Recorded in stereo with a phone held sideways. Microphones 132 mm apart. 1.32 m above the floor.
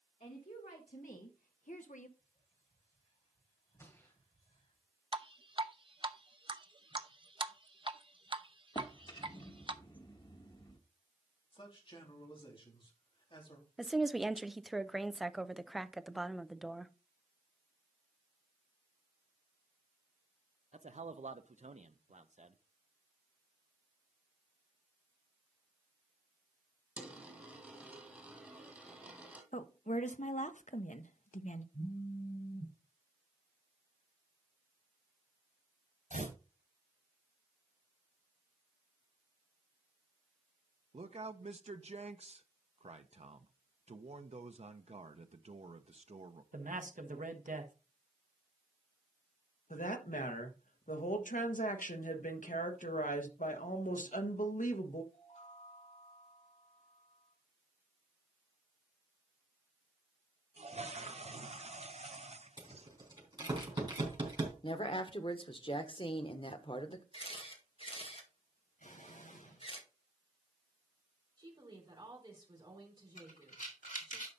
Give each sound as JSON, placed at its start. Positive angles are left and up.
{"t": 0.2, "sound": "a woman speaking", "side_deg": 80, "distance_m": 2.0}
{"t": 2.2, "sound": "whispering", "side_deg": 45, "distance_m": 5.0}
{"t": 3.8, "sound": "a gunshot", "side_deg": 20, "distance_m": 3.5}
{"t": 5.1, "sound": "dripping", "side_deg": -40, "distance_m": 0.7}
{"t": 8.8, "sound": "a drawer", "side_deg": 35, "distance_m": 1.0}
{"t": 11.5, "sound": "a man speaking", "side_deg": 40, "distance_m": 3.5}
{"t": 13.8, "sound": "a woman speaking", "side_deg": 0, "distance_m": 0.5}
{"t": 20.7, "sound": "a man speaking", "side_deg": -65, "distance_m": 0.6}
{"t": 27.0, "sound": "a dropped coin", "side_deg": -10, "distance_m": 1.6}
{"t": 29.5, "sound": "a woman speaking", "side_deg": 70, "distance_m": 0.8}
{"t": 31.7, "sound": "a phone buzzing", "side_deg": 80, "distance_m": 4.5}
{"t": 36.1, "sound": "tearing paper", "side_deg": 80, "distance_m": 4.5}
{"t": 40.9, "sound": "a man speaking", "side_deg": -55, "distance_m": 0.6}
{"t": 46.5, "sound": "a man speaking", "side_deg": -85, "distance_m": 1.3}
{"t": 49.7, "sound": "a woman speaking", "side_deg": 90, "distance_m": 1.2}
{"t": 55.1, "sound": "a chime", "side_deg": 70, "distance_m": 3.5}
{"t": 60.6, "sound": "a toilet flushing", "side_deg": -55, "distance_m": 0.6}
{"t": 62.6, "sound": "a rattle", "side_deg": -35, "distance_m": 3.5}
{"t": 64.6, "sound": "a woman speaking", "side_deg": 40, "distance_m": 1.1}
{"t": 67.1, "sound": "a camera shutter", "side_deg": 45, "distance_m": 1.8}
{"t": 68.8, "sound": "an explosion", "side_deg": 90, "distance_m": 5.5}
{"t": 71.4, "sound": "a woman speaking", "side_deg": -35, "distance_m": 4.0}
{"t": 73.2, "sound": "breathing", "side_deg": 80, "distance_m": 2.0}